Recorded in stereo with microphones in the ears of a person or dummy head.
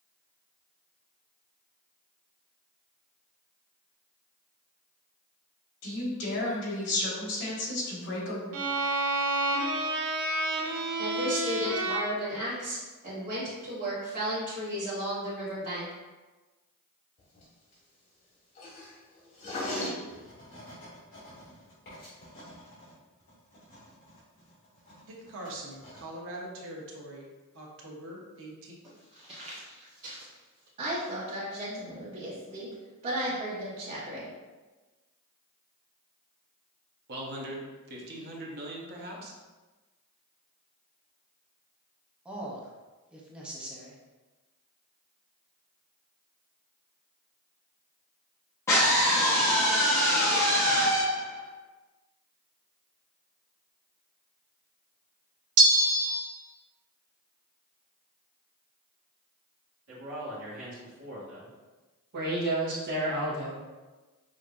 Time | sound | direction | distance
5.8 | a woman speaking | 60° left (ahead or behind) | 1.6 m
8.5 | a violin | 70° right (ahead or behind) | 0.8 m
11.0 | a woman speaking | 40° right (ahead or behind) | 1.6 m
17.2 | a toilet flushing | 35° left (ahead or behind) | 0.9 m
20.0 | writing | 45° left (ahead or behind) | 2.0 m
25.1 | a woman speaking | 70° right (ahead or behind) | 1.0 m
28.8 | footsteps | 15° right (ahead or behind) | 1.4 m
30.8 | a woman speaking | 40° right (ahead or behind) | 1.2 m
37.1 | a man speaking | 55° right (ahead or behind) | 0.9 m
42.2 | a man speaking | 5° right (ahead or behind) | 0.7 m
48.7 | a scream | 15° left (ahead or behind) | 1.1 m
55.6 | a bell | 75° right (ahead or behind) | 1.0 m
59.9 | a man speaking | 75° right (ahead or behind) | 1.9 m
62.1 | a man speaking | 55° right (ahead or behind) | 1.1 m